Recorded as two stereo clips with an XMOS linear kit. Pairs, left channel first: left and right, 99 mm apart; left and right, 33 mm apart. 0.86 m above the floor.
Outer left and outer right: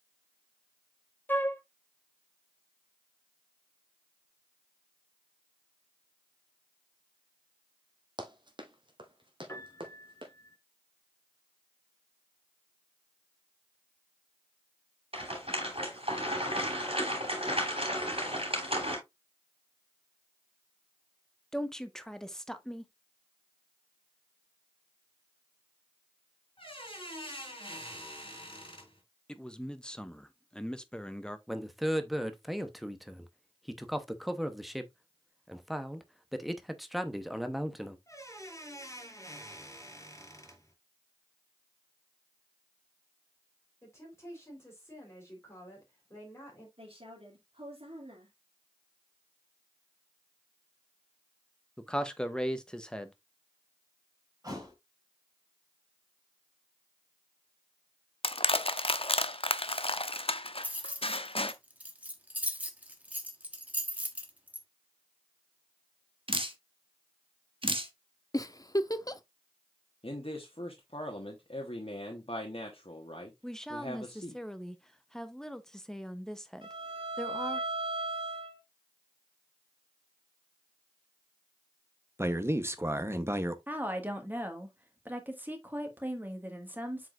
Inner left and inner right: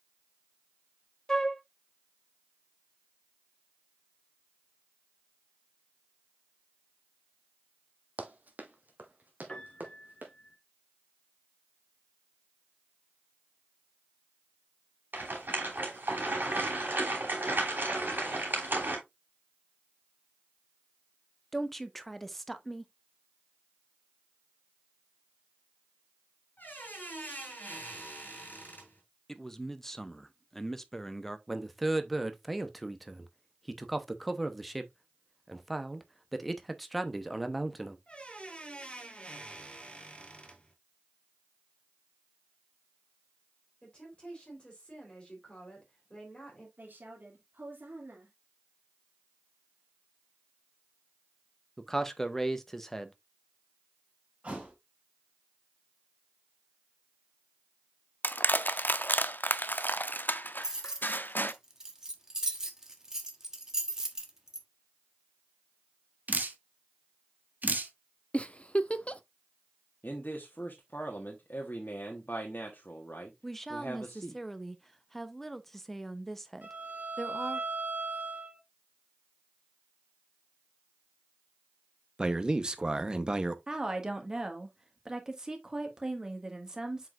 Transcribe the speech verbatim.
Don't you try to stop me. It was midsummer, and Miss Berengar... When the third bird failed to return, he took off the cover of the ship and found that it had stranded on a mountain up. The temptation to sin, as you call it, lay not if they shouted, Hosanna! Lukashka raised his head. In this first parliament, every man, by natural right, we shall have necessarily have little to say on this head. There are... By your leave, squire, and by your... How, I don't know, but I could see quite plainly that in some...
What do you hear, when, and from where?
1.3 s a flute: 20° left (ahead or behind), 0.6 m
8.2 s running footsteps: 50° right (ahead or behind), 1.3 m; by 10.3 s 60° right (ahead or behind), 2.5 m
9.5 s a piano: 30° left (ahead or behind), 2 m
15.1 s a rattle: 70° right (ahead or behind), 4 m
21.5 s a woman speaking: 5° left (ahead or behind), 0.9 m
26.6 s a squeak: 55° left (ahead or behind), 4.5 m
29.3 s a man speaking: 10° left (ahead or behind), 0.5 m
31.5 s a man speaking: centre (ahead or behind), 0.8 m
38.1 s a squeak: 30° left (ahead or behind), 1.4 m
43.8 s a woman speaking: 25° left (ahead or behind), 3.5 m
46.8 s a woman speaking: 70° right (ahead or behind), 2 m
51.8 s a man speaking: 10° left (ahead or behind), 0.8 m
54.4 s a thud: 40° right (ahead or behind), 3 m
58.2 s crushing: 70° left (ahead or behind), 0.5 m
60.6 s keys jangling: 15° right (ahead or behind), 1.2 m
66.3 s dripping: 60° right (ahead or behind), 1.2 m
68.3 s a giggle: 35° left (ahead or behind), 0.5 m
70.0 s a man speaking: 75° left (ahead or behind), 1.2 m
73.4 s a woman speaking: 5° left (ahead or behind), 0.7 m
76.6 s a violin: 60° right (ahead or behind), 2 m
82.2 s a man speaking: 25° right (ahead or behind), 0.8 m
83.7 s a woman speaking: 20° right (ahead or behind), 1.5 m